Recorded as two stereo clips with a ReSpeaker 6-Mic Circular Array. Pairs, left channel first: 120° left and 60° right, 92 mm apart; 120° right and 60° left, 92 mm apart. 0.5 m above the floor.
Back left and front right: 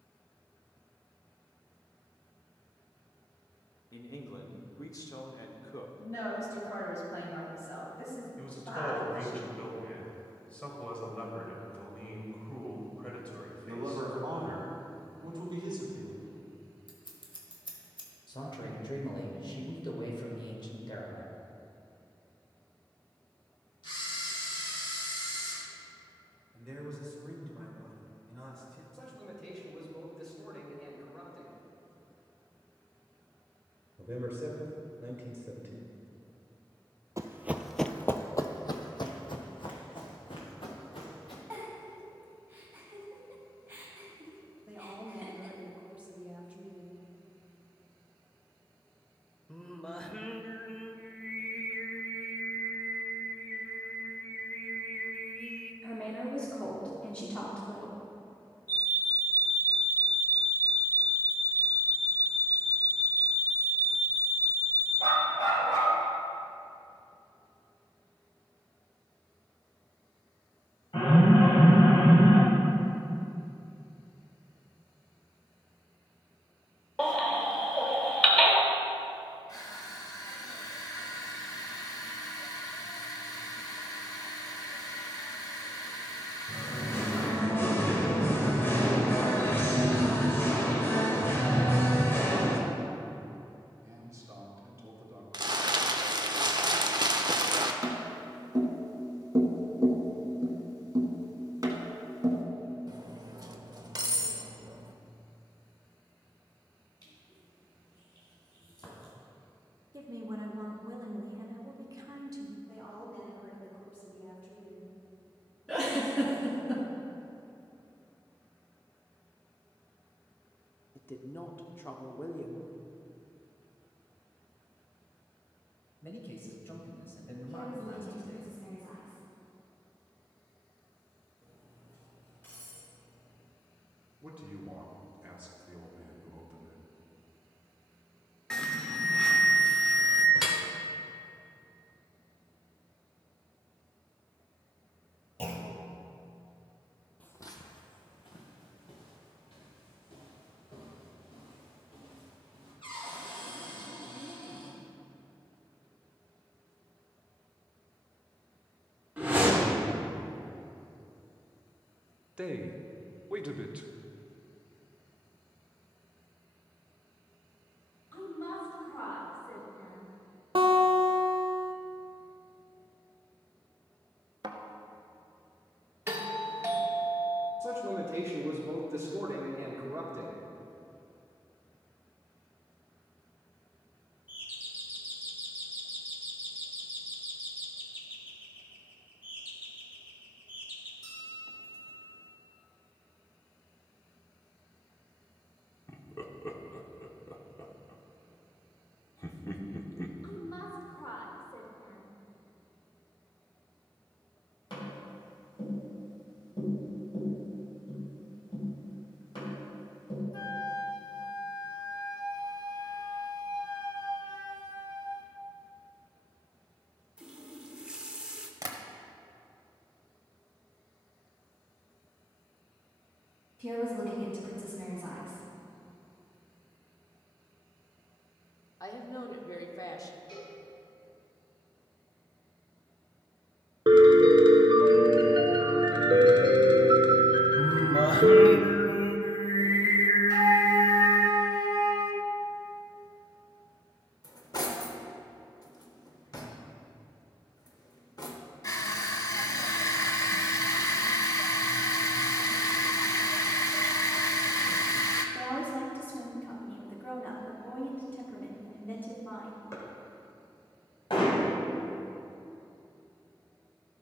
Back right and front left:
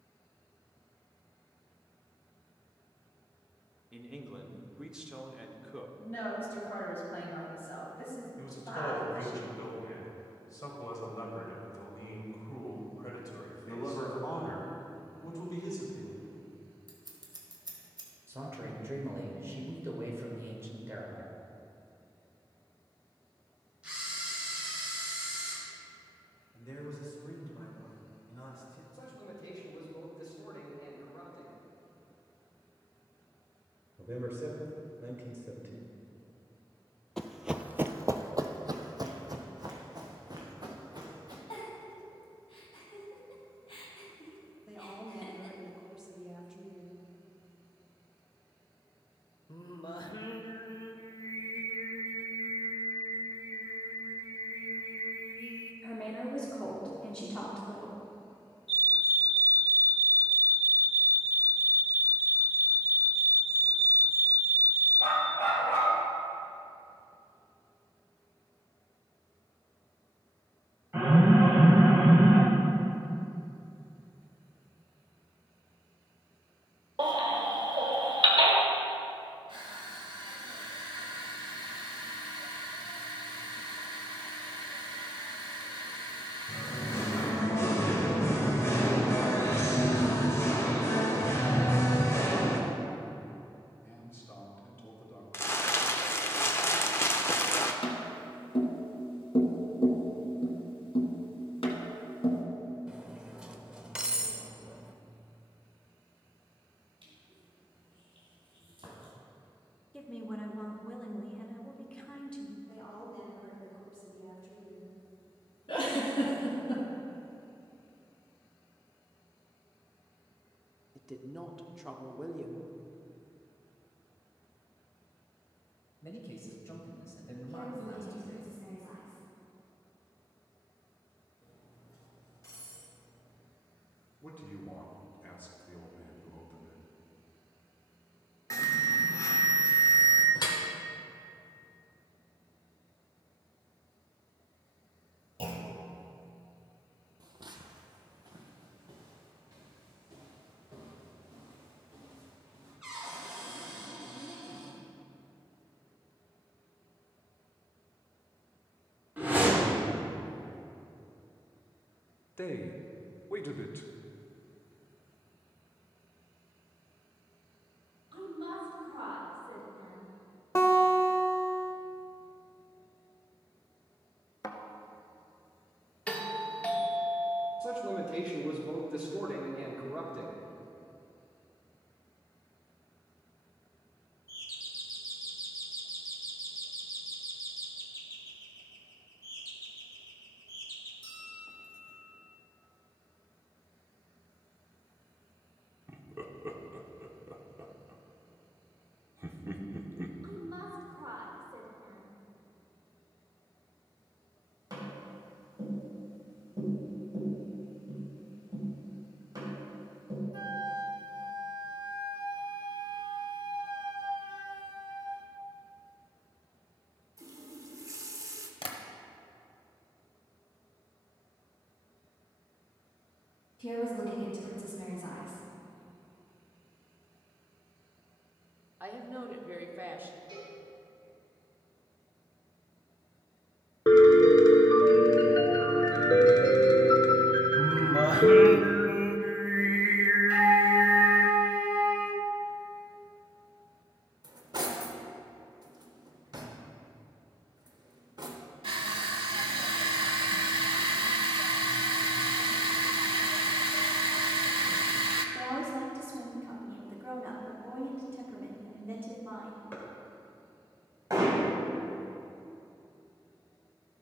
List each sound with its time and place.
3.9 s a man speaking: 140° left, 0.9 m
6.0 s a woman speaking: 175° left, 3 m
8.4 s a man speaking: 165° right, 2 m
13.6 s a man speaking: 75° right, 1.9 m
16.9 s scissors: 95° left, 1.5 m
18.3 s a man speaking: 115° left, 1.5 m
23.8 s a camera shutter: 135° left, 2.5 m
26.5 s a man speaking: 160° right, 2 m
28.9 s a man speaking: 155° right, 2.5 m
34.0 s a man speaking: straight ahead, 1.4 m
37.2 s running footsteps: 40° right, 0.6 m; by 41.4 s 105° left, 2.5 m
41.5 s a giggle: 130° right, 1.9 m
44.7 s a woman speaking: 10° right, 1.3 m
49.5 s singing: 155° right, 0.6 m
55.8 s a woman speaking: 175° left, 1.2 m
58.7 s a fire alarm: 160° left, 1.8 m
65.0 s a dog barking: 175° left, 3 m
70.9 s an alarm: 120° left, 3.5 m
77.0 s a baby crying: 40° left, 1.4 m
79.5 s crushing: 75° left, 1.6 m
86.5 s singing: 175° right, 1.2 m
93.8 s a man speaking: 75° right, 1.6 m
95.3 s crumpling: 65° right, 0.6 m
97.8 s tapping: 110° right, 1.5 m
102.9 s cutlery clinking: 20° right, 0.7 m
107.0 s crushing: 80° left, 3 m
109.9 s a woman speaking: 45° right, 1.2 m
112.7 s a woman speaking: 170° right, 3 m
115.7 s a giggle: 150° right, 2.5 m
121.0 s a woman speaking: 140° left, 0.7 m
126.0 s a man speaking: 175° right, 1.9 m
127.5 s a woman speaking: 110° left, 2.5 m
131.4 s cutlery clinking: 170° right, 3 m
134.2 s a man speaking: 95° right, 1.1 m
138.5 s an alarm: 160° right, 0.8 m
140.3 s dripping: 145° right, 1.2 m
145.4 s a clunk: 55° left, 1.9 m
147.2 s footsteps: 50° left, 0.6 m; by 152.7 s 115° left, 8.5 m
152.8 s a cupboard door: 140° left, 2.5 m
159.2 s a whoosh: 5° left, 1.6 m
162.4 s a man speaking: 120° right, 0.7 m
168.1 s a woman speaking: 65° left, 3 m
170.6 s a guitar: 65° right, 0.7 m
174.4 s a thud: 80° right, 0.8 m
176.1 s a doorbell: 65° right, 1.1 m
177.6 s a man speaking: 20° right, 1.5 m
184.3 s a doorbell: 115° right, 1.2 m
191.0 s a bell: 145° right, 2 m
195.9 s laughter: 95° left, 0.9 m
200.2 s a woman speaking: 90° left, 1.2 m
204.7 s tapping: 105° left, 3 m
210.3 s a flute: 85° left, 0.9 m
217.2 s a running tap: 20° left, 0.7 m
218.6 s tapping: 110° right, 0.9 m
223.6 s a woman speaking: 155° right, 2.5 m
228.8 s a woman speaking: 115° left, 0.8 m
230.3 s a cowbell: 90° left, 2.5 m
233.9 s a piano: 80° right, 0.8 m
237.6 s singing: 140° left, 0.6 m
240.3 s a flute: 15° right, 0.7 m
244.2 s cutlery clinking: 85° left, 0.9 m
248.6 s crushing: 70° left, 0.7 m
255.3 s a woman speaking: 85° left, 1.3 m
259.7 s chopping: 170° left, 1.9 m
261.1 s hammering: 110° left, 2 m